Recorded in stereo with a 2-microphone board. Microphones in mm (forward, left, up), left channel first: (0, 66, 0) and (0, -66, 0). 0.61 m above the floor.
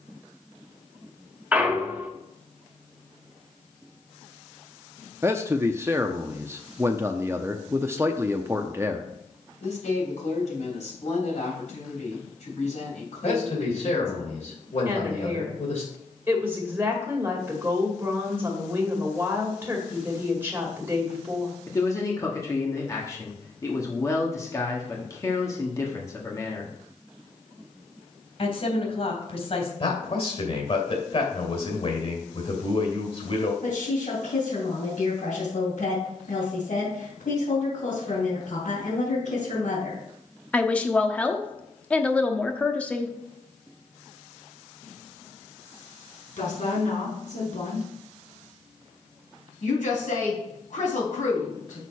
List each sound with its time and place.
1.5 s a clunk: 10° right (ahead or behind), 1.0 m
5.2 s a man speaking: 20° right (ahead or behind), 0.5 m
9.6 s a woman speaking: 65° left (ahead or behind), 3.5 m
13.2 s a man speaking: 65° left (ahead or behind), 3 m
14.8 s a woman speaking: 15° right (ahead or behind), 2 m
21.7 s a man speaking: 25° left (ahead or behind), 1.2 m
28.4 s a woman speaking: 55° left (ahead or behind), 3 m
29.8 s a man speaking: 50° left (ahead or behind), 2.5 m
33.6 s a woman speaking: 75° left (ahead or behind), 3.5 m
40.5 s a woman speaking: 10° left (ahead or behind), 0.9 m
46.4 s a woman speaking: 75° left (ahead or behind), 4.5 m
49.6 s a woman speaking: 75° left (ahead or behind), 3.5 m